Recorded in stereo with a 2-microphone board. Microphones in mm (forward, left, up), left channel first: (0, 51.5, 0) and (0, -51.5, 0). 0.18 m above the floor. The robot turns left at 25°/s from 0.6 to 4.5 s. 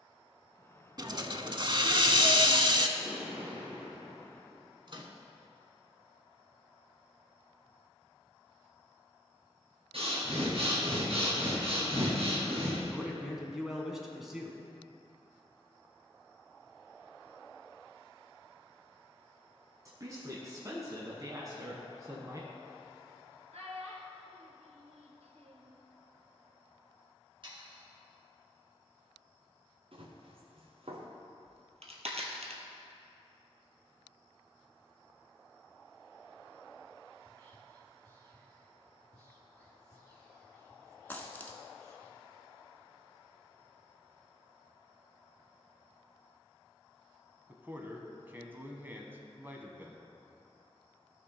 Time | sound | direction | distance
1.0 | a hiss | 65° right | 0.5 m
3.0 | an explosion | 150° right | 2.5 m
4.9 | a microwave | 50° right (ahead or behind) | 1.2 m
9.9 | breathing | 65° right (ahead or behind) | 2.5 m
12.9 | a man speaking | 5° right (ahead or behind) | 1.6 m
19.9 | a woman speaking | 35° right (ahead or behind) | 1.2 m
23.5 | a child speaking | 75° right (ahead or behind) | 1.8 m
27.4 | sawing | 50° right (ahead or behind) | 3 m
29.9 | running footsteps | 55° right (ahead or behind) | 2.5 m
31.5 | a crack | 75° right (ahead or behind) | 1.4 m
37.2 | whispering | 10° left (ahead or behind) | 1.5 m
41.1 | a dropped coin | 20° left (ahead or behind) | 0.9 m
47.5 | a man speaking | 20° right (ahead or behind) | 1.0 m